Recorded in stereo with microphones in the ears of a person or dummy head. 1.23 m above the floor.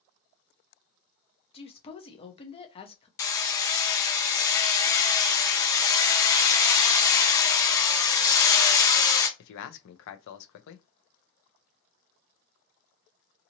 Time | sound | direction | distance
1.5 | a woman speaking | 30° left (ahead or behind) | 0.6 m
3.2 | hammering | 20° left (ahead or behind) | 0.6 m
9.4 | a man speaking | 70° left (ahead or behind) | 0.6 m